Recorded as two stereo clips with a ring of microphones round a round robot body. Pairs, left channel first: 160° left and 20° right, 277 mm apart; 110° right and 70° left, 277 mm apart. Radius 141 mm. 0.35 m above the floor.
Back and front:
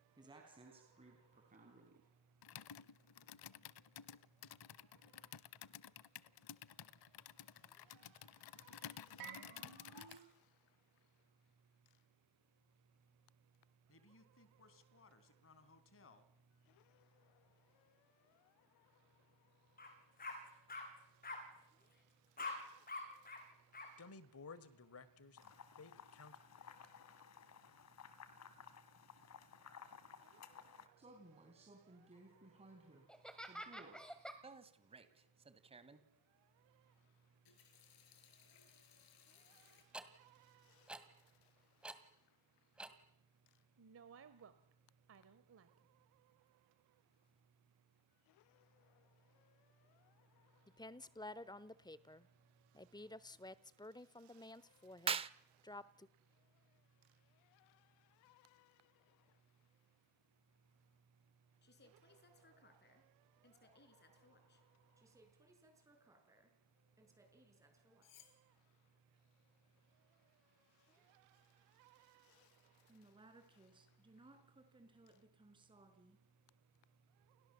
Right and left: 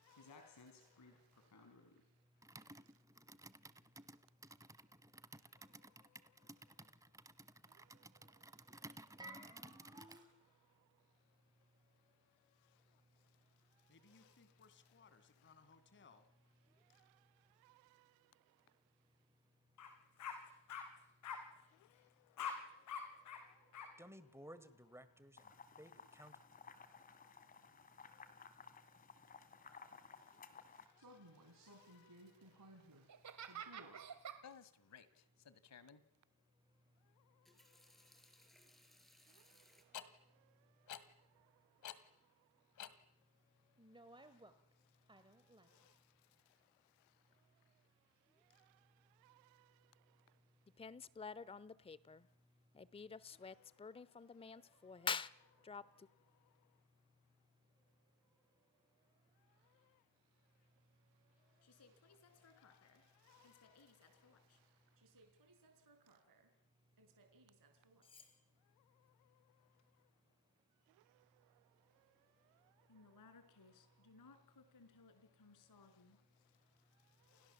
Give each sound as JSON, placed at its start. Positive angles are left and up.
{"t": 0.2, "sound": "a man speaking", "azimuth_deg": -100, "distance_m": 4.0}
{"t": 2.4, "sound": "typing on a keyboard", "azimuth_deg": 145, "distance_m": 0.6}
{"t": 9.2, "sound": "a bell", "azimuth_deg": -10, "distance_m": 4.5}
{"t": 13.9, "sound": "a man speaking", "azimuth_deg": -160, "distance_m": 3.0}
{"t": 19.8, "sound": "a dog barking", "azimuth_deg": -140, "distance_m": 6.0}
{"t": 24.0, "sound": "a man speaking", "azimuth_deg": 145, "distance_m": 1.7}
{"t": 25.4, "sound": "boiling", "azimuth_deg": -175, "distance_m": 2.0}
{"t": 31.0, "sound": "a woman speaking", "azimuth_deg": 45, "distance_m": 4.0}
{"t": 33.1, "sound": "laughter", "azimuth_deg": 70, "distance_m": 1.5}
{"t": 34.4, "sound": "a man speaking", "azimuth_deg": -90, "distance_m": 2.5}
{"t": 37.5, "sound": "a running tap", "azimuth_deg": 160, "distance_m": 4.5}
{"t": 39.9, "sound": "ticking", "azimuth_deg": -110, "distance_m": 1.9}
{"t": 43.8, "sound": "a woman speaking", "azimuth_deg": 0, "distance_m": 1.5}
{"t": 50.7, "sound": "a woman speaking", "azimuth_deg": -150, "distance_m": 0.8}
{"t": 55.1, "sound": "a clap", "azimuth_deg": -65, "distance_m": 0.6}
{"t": 61.6, "sound": "a woman speaking", "azimuth_deg": -150, "distance_m": 5.0}
{"t": 65.0, "sound": "a woman speaking", "azimuth_deg": 55, "distance_m": 6.0}
{"t": 68.0, "sound": "cutlery clinking", "azimuth_deg": 175, "distance_m": 4.5}
{"t": 72.9, "sound": "a woman speaking", "azimuth_deg": -95, "distance_m": 4.5}